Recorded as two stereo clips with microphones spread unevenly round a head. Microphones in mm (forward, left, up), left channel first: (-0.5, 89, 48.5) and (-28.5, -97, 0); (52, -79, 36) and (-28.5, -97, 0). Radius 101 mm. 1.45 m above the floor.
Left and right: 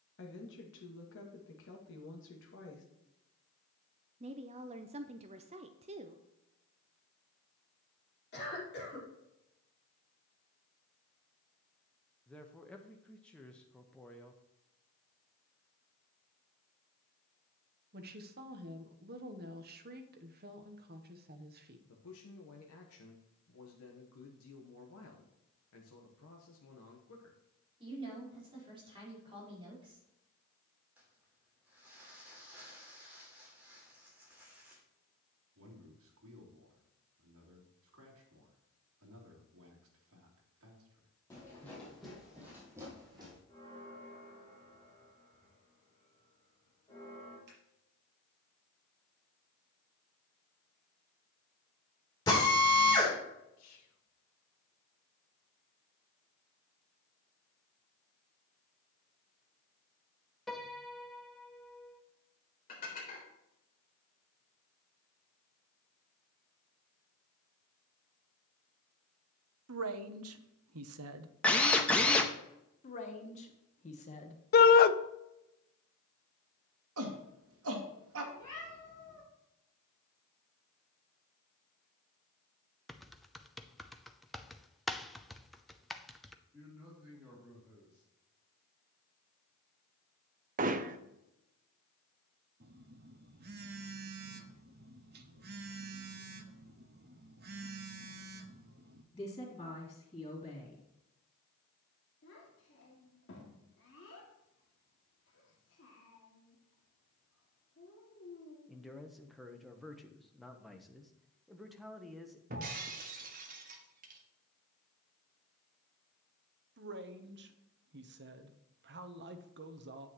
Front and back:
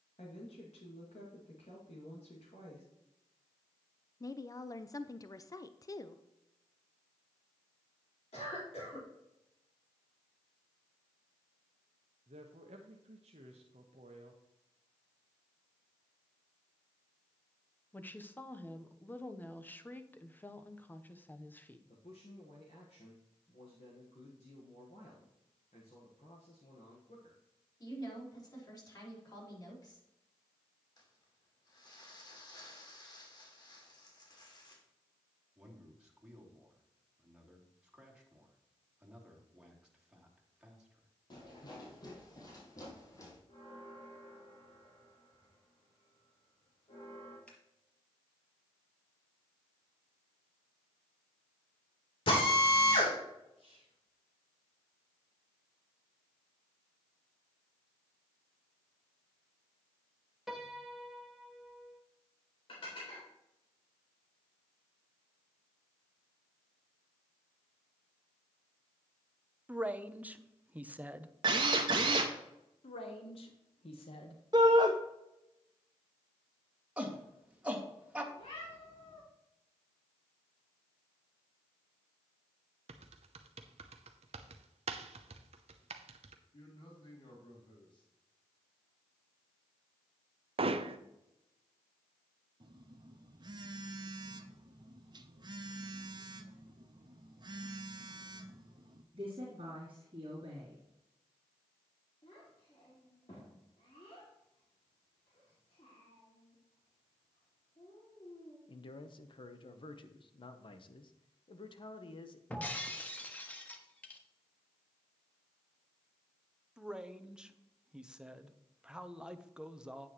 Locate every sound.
0.2 s a woman speaking: 50° left, 2 m
4.2 s a woman speaking: 35° right, 0.6 m
8.3 s a cough: 40° left, 4.5 m
12.3 s a man speaking: 160° left, 0.9 m
17.9 s a woman speaking: 60° right, 1.0 m
21.9 s a man speaking: 60° left, 1.2 m
27.8 s a woman speaking: 35° right, 4.5 m
31.0 s crumpling: 10° right, 2.5 m
35.5 s a man speaking: 85° right, 3 m
41.3 s footsteps: 15° left, 3.5 m; by 43.4 s 25° right, 4 m
43.5 s a bell: 10° left, 5 m
47.5 s scissors: 55° right, 5.5 m
52.3 s a drill: 10° left, 3.5 m
53.6 s whispering: 75° left, 1.9 m
60.5 s a piano: 35° left, 0.7 m
62.7 s dishes clattering: 35° left, 3.5 m
69.7 s a man speaking: 90° right, 0.8 m
71.4 s a drill: 140° left, 0.7 m
72.8 s a man speaking: 25° left, 1.2 m
74.5 s a shout: 120° left, 0.6 m
77.0 s a shout: 90° right, 2 m
78.3 s a cat meowing: 10° left, 5 m
82.9 s typing on a keyboard: 165° left, 0.5 m
86.5 s a man speaking: 15° right, 3 m
90.6 s hammering: 150° right, 0.6 m
92.6 s a phone buzzing: 130° right, 0.8 m
99.1 s a woman speaking: 150° left, 3 m
102.2 s a child speaking: 55° left, 2 m
108.7 s a man speaking: 10° right, 1.0 m
112.5 s breaking glass: 45° right, 1.3 m
116.8 s a man speaking: 95° right, 1.0 m